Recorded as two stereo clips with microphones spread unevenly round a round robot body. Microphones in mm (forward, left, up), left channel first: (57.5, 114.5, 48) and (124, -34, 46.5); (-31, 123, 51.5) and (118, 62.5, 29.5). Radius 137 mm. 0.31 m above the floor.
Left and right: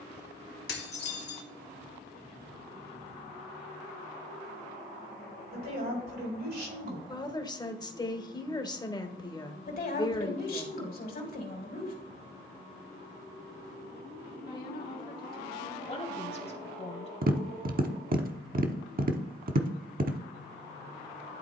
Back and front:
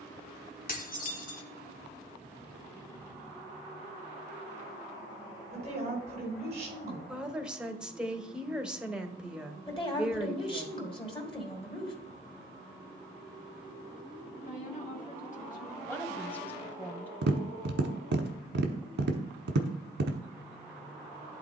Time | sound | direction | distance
0.7 | dishes clattering | 120° left | 1.5 m
5.5 | a woman speaking | 65° right | 3 m
7.1 | a woman speaking | 55° left | 1.2 m
9.7 | a woman speaking | 100° left | 2.5 m
14.4 | a woman speaking | 115° left | 2 m
15.9 | a woman speaking | 75° left | 1.9 m
17.2 | tapping | 30° right | 0.9 m